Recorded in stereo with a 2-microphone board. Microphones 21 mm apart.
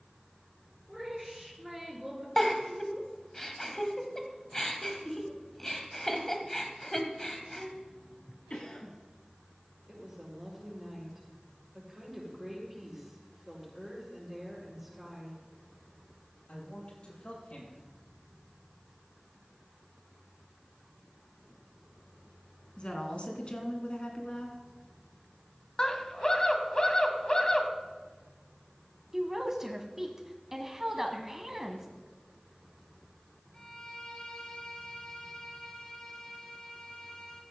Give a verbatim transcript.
It was a lovely night. A kind of great peace filled earth and air and sky. I wanted to hug him. Is that all? Said the gentleman with a happy laugh. He rose to her feet and held out her hands.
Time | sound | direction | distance
0.9 | a woman speaking | 10° right (ahead or behind) | 3.5 m
2.4 | a giggle | 15° left (ahead or behind) | 1.3 m
8.5 | a cough | 45° left (ahead or behind) | 1.6 m
9.9 | a woman speaking | 15° right (ahead or behind) | 6 m
16.5 | a man speaking | 60° left (ahead or behind) | 6 m
22.8 | a woman speaking | 50° left (ahead or behind) | 2 m
25.8 | a scream | 30° left (ahead or behind) | 1.1 m
29.1 | a woman speaking | 20° right (ahead or behind) | 1.3 m
33.5 | a violin | 45° left (ahead or behind) | 2.5 m